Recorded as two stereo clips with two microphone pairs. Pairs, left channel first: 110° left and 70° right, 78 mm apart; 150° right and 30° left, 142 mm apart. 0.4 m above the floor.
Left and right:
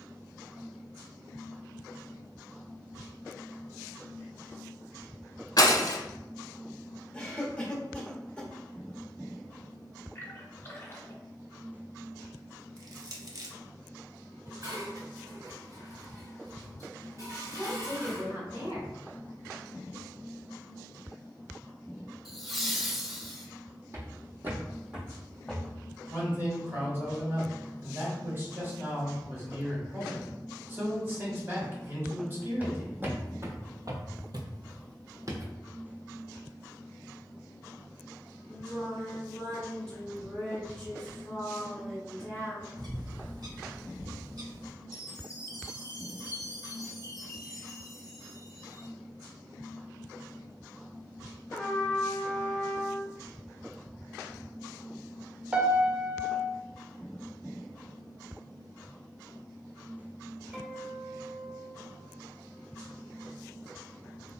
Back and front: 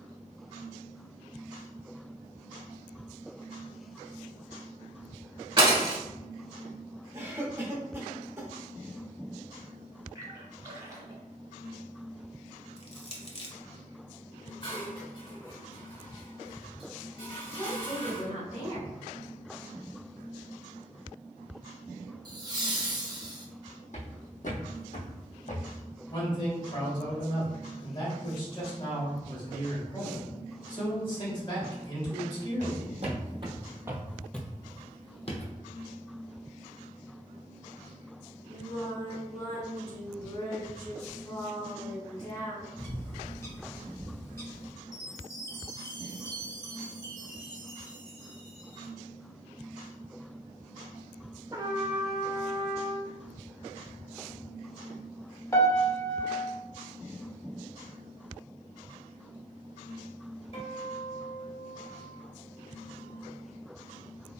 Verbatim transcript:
One thing crowds out another, and that which just now was near important, so sinks back into obscurity. One London bridge is falling down.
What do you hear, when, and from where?
5.6 s breaking glass: 85° left, 0.7 m
7.1 s a cough: 65° left, 0.9 m
10.2 s a splash: 75° left, 1.0 m
12.8 s crushing: 105° right, 0.6 m
14.4 s dishes clattering: 105° right, 1.7 m
17.5 s a woman speaking: 110° right, 1.7 m
22.2 s laughter: 20° left, 0.8 m
23.9 s footsteps: 120° right, 1.2 m; by 25.7 s 175° right, 1.2 m
26.1 s a man speaking: 115° right, 1.6 m
32.6 s footsteps: straight ahead, 1.1 m; by 35.5 s 115° right, 1.0 m
38.5 s singing: 175° right, 1.6 m
42.8 s a bird: 85° right, 0.7 m
44.9 s a chime: 80° left, 0.9 m
51.5 s a trumpet: 60° left, 0.6 m
55.5 s a piano: 130° right, 0.5 m
60.5 s a guitar: 140° right, 1.7 m